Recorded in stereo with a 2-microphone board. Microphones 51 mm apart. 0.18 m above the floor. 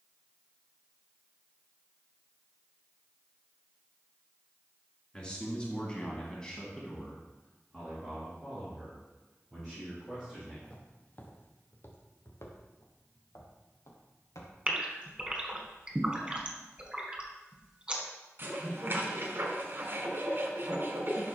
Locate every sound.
5.1 s a man speaking: 20° left (ahead or behind), 2.5 m; by 10.5 s 10° right (ahead or behind), 6.5 m
10.6 s footsteps: 20° left (ahead or behind), 2.0 m; by 14.5 s 80° left, 3.5 m
14.7 s a gasp: 15° right (ahead or behind), 1.5 m
18.4 s dishes clattering: 45° right (ahead or behind), 1.3 m